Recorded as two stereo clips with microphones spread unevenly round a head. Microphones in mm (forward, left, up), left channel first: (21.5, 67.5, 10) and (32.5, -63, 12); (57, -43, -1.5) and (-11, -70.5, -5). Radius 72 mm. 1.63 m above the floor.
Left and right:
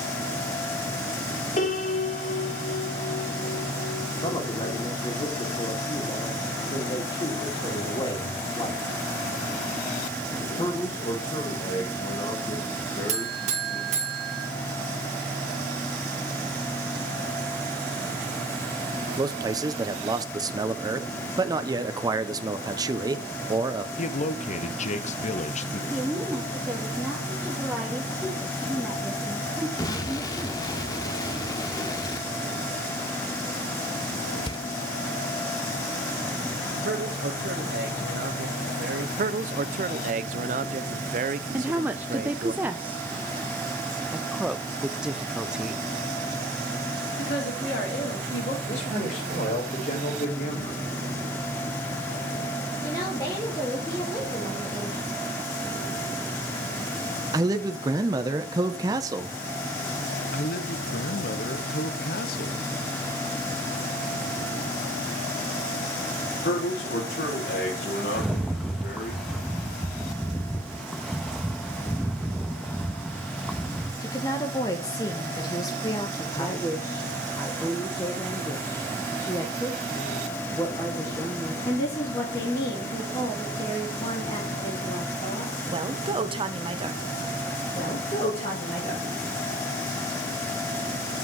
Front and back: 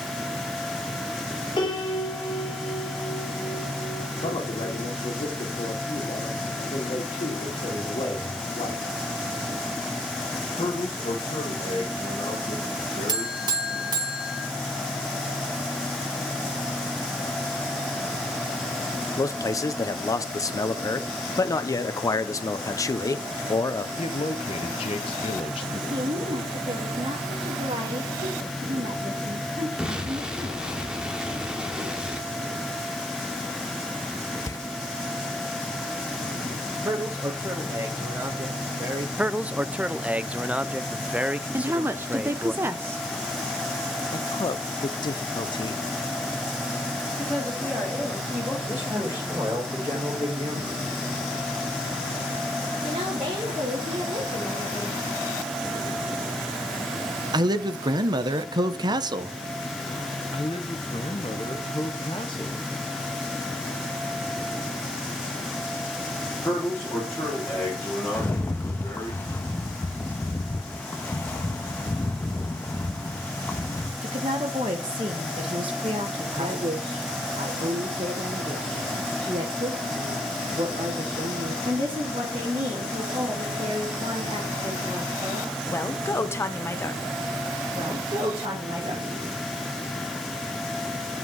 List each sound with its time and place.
1.6 s a piano: 65° left, 2.5 m
4.2 s a man speaking: 40° left, 2 m
10.6 s a man speaking: 40° left, 1.7 m
13.1 s a buzzer: 135° right, 2.5 m
19.2 s a man speaking: 25° right, 1.0 m
24.0 s a man speaking: 55° left, 0.8 m
25.9 s a woman speaking: 175° right, 2 m
29.8 s an explosion: 125° left, 1.3 m
34.5 s a door slam: 50° left, 0.7 m
36.8 s a man speaking: 105° right, 1.3 m
39.2 s a man speaking: 85° right, 0.6 m
41.5 s a woman speaking: 145° right, 0.6 m
44.1 s a woman speaking: straight ahead, 0.8 m
47.2 s a woman speaking: 105° left, 4 m
48.7 s a man speaking: 140° left, 5 m
52.8 s a woman speaking: 165° left, 2.5 m
57.3 s a man speaking: 150° right, 0.7 m
60.3 s a man speaking: 85° left, 1.1 m
66.4 s a man speaking: 100° left, 3.5 m
68.2 s a rattle: straight ahead, 1.0 m
74.0 s a woman speaking: 165° left, 1.7 m
76.4 s a woman speaking: 170° left, 1.4 m
81.7 s a woman speaking: 150° left, 3.5 m
85.7 s a woman speaking: 35° right, 1.4 m
87.8 s a woman speaking: 145° left, 3 m